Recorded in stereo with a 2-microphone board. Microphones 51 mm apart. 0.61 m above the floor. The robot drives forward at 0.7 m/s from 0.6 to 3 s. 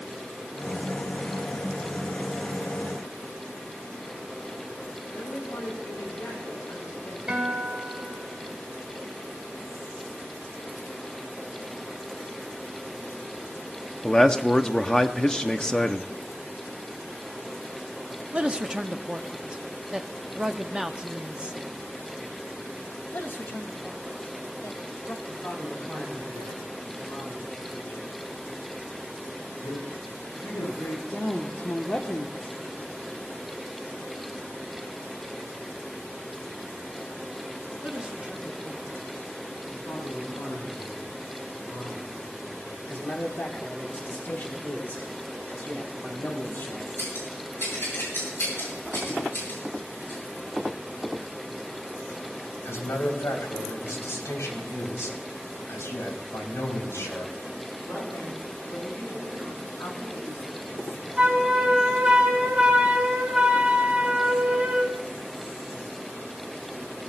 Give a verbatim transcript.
The last words were high-pitched and excited. Let us return to Portland. That rugged mountains. Let us return to Portland. Don't, my weapons. Let us return to Portland. As a matter of fact, I know the station is, as yet, my number is checked. As a matter of fact, however, this distinction is, as yet, by no means sharp.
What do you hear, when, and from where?
5.1 s a woman speaking: 75° left (ahead or behind), 9 m
7.3 s a guitar: 20° right (ahead or behind), 4 m
14.0 s a man speaking: 15° left (ahead or behind), 0.7 m
18.3 s a man speaking: 20° right (ahead or behind), 0.6 m
23.1 s a man speaking: 50° left (ahead or behind), 1.6 m
25.3 s a man speaking: 50° left (ahead or behind), 4 m
29.6 s a man speaking: 80° left, 10 m
31.1 s a woman speaking: 40° left (ahead or behind), 1.1 m
37.8 s a man speaking: 25° right (ahead or behind), 1.7 m
39.7 s a man speaking: 75° left (ahead or behind), 5 m
42.9 s a man speaking: 50° left (ahead or behind), 1.4 m
47.0 s scissors: 50° left (ahead or behind), 8.5 m
52.6 s a man speaking: 75° left (ahead or behind), 3.5 m
57.8 s a woman speaking: 80° left, 6.5 m
61.2 s a flute: 20° right (ahead or behind), 3 m